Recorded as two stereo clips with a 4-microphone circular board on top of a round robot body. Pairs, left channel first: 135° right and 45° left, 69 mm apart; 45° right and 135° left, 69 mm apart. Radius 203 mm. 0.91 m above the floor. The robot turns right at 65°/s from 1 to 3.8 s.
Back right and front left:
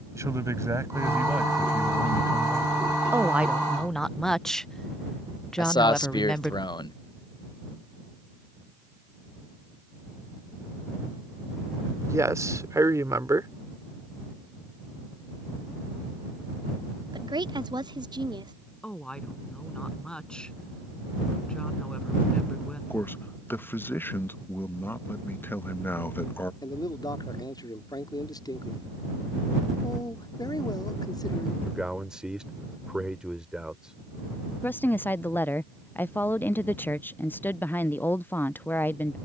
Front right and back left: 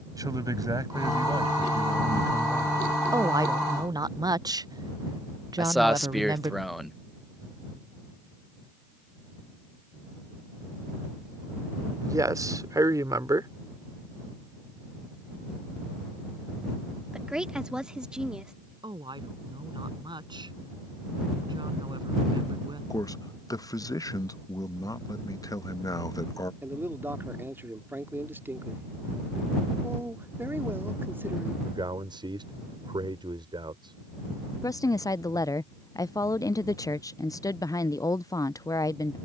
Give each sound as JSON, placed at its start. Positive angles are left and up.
{"t": 0.1, "sound": "a man speaking", "azimuth_deg": 95}
{"t": 3.1, "sound": "a woman speaking", "azimuth_deg": 100}
{"t": 5.6, "sound": "a man speaking", "azimuth_deg": -135}
{"t": 12.0, "sound": "a man speaking", "azimuth_deg": 95}
{"t": 17.1, "sound": "a woman speaking", "azimuth_deg": 55}
{"t": 18.8, "sound": "a woman speaking", "azimuth_deg": 145}
{"t": 22.9, "sound": "a man speaking", "azimuth_deg": -75}
{"t": 26.6, "sound": "a man speaking", "azimuth_deg": -165}
{"t": 31.6, "sound": "a man speaking", "azimuth_deg": 125}
{"t": 34.6, "sound": "a woman speaking", "azimuth_deg": -75}